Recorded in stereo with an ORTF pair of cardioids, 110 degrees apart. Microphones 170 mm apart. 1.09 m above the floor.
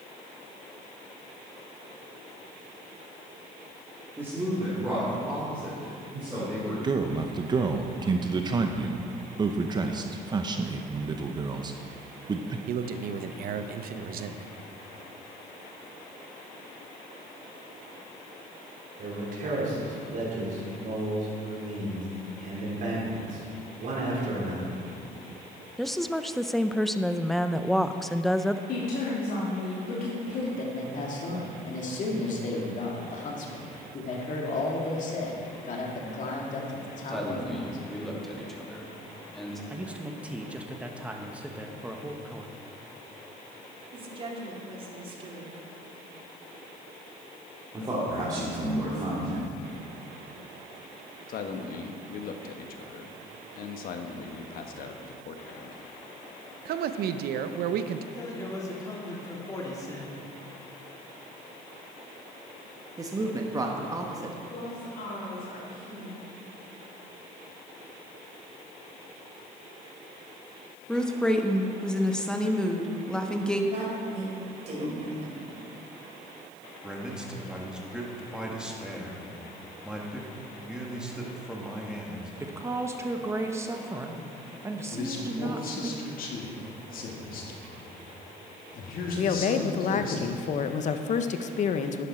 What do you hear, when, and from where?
4.2 s a woman speaking: 15° right, 2.5 m; by 6.7 s 10° right, 5.5 m
6.8 s a man speaking: 25° right, 0.7 m
12.7 s a man speaking: 65° right, 0.8 m
19.0 s a man speaking: 50° right, 4 m
25.8 s a woman speaking: straight ahead, 0.5 m
28.7 s a woman speaking: 65° left, 2.5 m
30.6 s a man speaking: 50° left, 2.5 m
37.1 s a man speaking: straight ahead, 2.5 m
39.7 s a man speaking: 5° right, 1.1 m
43.9 s a woman speaking: 30° right, 2.5 m
47.7 s a man speaking: 25° right, 2.5 m
51.3 s a man speaking: 60° left, 1.2 m
56.6 s a woman speaking: 70° right, 0.7 m
58.1 s a man speaking: 20° left, 2.5 m
63.0 s a woman speaking: 20° right, 1.2 m
64.5 s a woman speaking: 65° left, 3.5 m
70.9 s a woman speaking: 5° left, 1.2 m
73.7 s a woman speaking: 40° right, 4.5 m
76.8 s a man speaking: 5° right, 2.0 m
82.4 s a woman speaking: 15° right, 1.0 m
84.9 s a man speaking: 60° left, 2.5 m
89.2 s a woman speaking: 50° left, 0.8 m